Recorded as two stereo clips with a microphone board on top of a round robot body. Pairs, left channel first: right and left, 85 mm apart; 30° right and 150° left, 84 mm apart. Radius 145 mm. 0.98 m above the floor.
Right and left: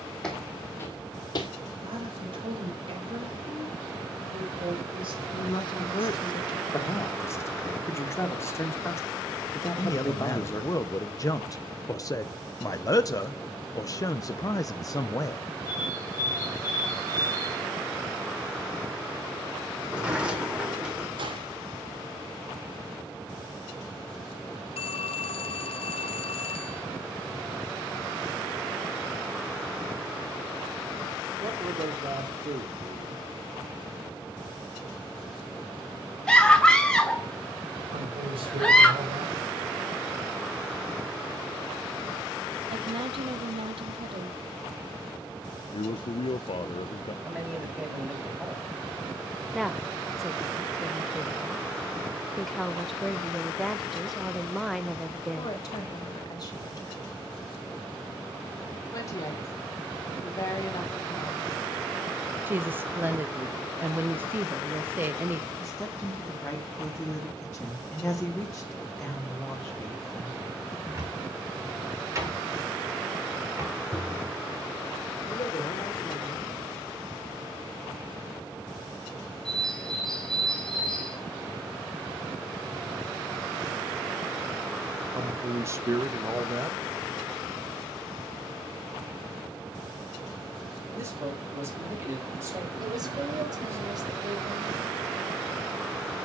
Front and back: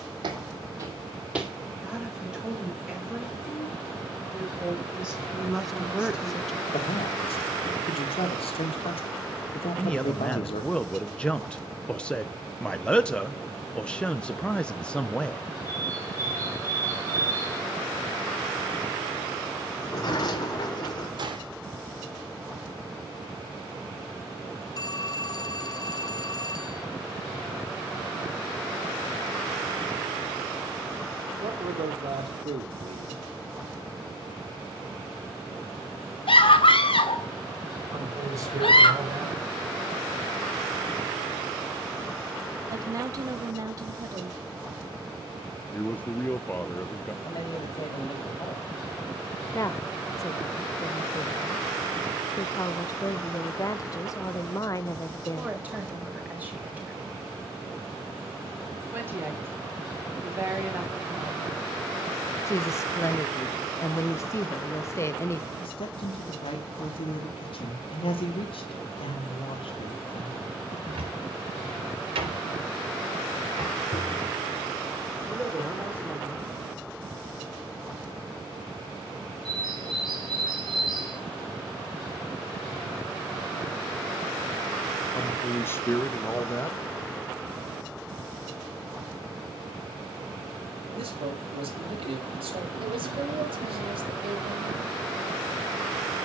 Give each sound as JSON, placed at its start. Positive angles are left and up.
{"t": 0.2, "sound": "footsteps", "azimuth_deg": -175, "distance_m": 2.0}
{"t": 1.8, "sound": "a woman speaking", "azimuth_deg": 70, "distance_m": 6.0}
{"t": 5.3, "sound": "a woman speaking", "azimuth_deg": -120, "distance_m": 1.6}
{"t": 6.7, "sound": "a man speaking", "azimuth_deg": -30, "distance_m": 2.5}
{"t": 9.8, "sound": "a man speaking", "azimuth_deg": -105, "distance_m": 1.0}
{"t": 15.7, "sound": "a bird", "azimuth_deg": -150, "distance_m": 4.5}
{"t": 19.8, "sound": "a sliding door", "azimuth_deg": 10, "distance_m": 3.5}
{"t": 21.2, "sound": "a gunshot", "azimuth_deg": 115, "distance_m": 3.5}
{"t": 24.8, "sound": "a phone ringing", "azimuth_deg": -80, "distance_m": 0.6}
{"t": 31.4, "sound": "a man speaking", "azimuth_deg": 135, "distance_m": 2.5}
{"t": 36.3, "sound": "a scream", "azimuth_deg": -10, "distance_m": 3.0}
{"t": 37.9, "sound": "a man speaking", "azimuth_deg": 95, "distance_m": 4.5}
{"t": 42.7, "sound": "a woman speaking", "azimuth_deg": 100, "distance_m": 2.5}
{"t": 45.7, "sound": "a man speaking", "azimuth_deg": -100, "distance_m": 0.6}
{"t": 47.2, "sound": "a man speaking", "azimuth_deg": 20, "distance_m": 5.5}
{"t": 49.5, "sound": "a woman speaking", "azimuth_deg": 0, "distance_m": 0.9}
{"t": 55.4, "sound": "a woman speaking", "azimuth_deg": -140, "distance_m": 4.5}
{"t": 58.9, "sound": "a woman speaking", "azimuth_deg": -145, "distance_m": 4.5}
{"t": 62.5, "sound": "a woman speaking", "azimuth_deg": 25, "distance_m": 1.6}
{"t": 65.6, "sound": "a woman speaking", "azimuth_deg": -10, "distance_m": 2.5}
{"t": 70.9, "sound": "a cupboard door", "azimuth_deg": 145, "distance_m": 6.5}
{"t": 73.9, "sound": "tapping", "azimuth_deg": -20, "distance_m": 1.6}
{"t": 75.3, "sound": "a man speaking", "azimuth_deg": -140, "distance_m": 4.0}
{"t": 79.5, "sound": "a bird", "azimuth_deg": -175, "distance_m": 4.5}
{"t": 85.2, "sound": "a man speaking", "azimuth_deg": 30, "distance_m": 1.5}
{"t": 91.0, "sound": "a man speaking", "azimuth_deg": 150, "distance_m": 6.0}
{"t": 92.8, "sound": "a woman speaking", "azimuth_deg": 130, "distance_m": 3.5}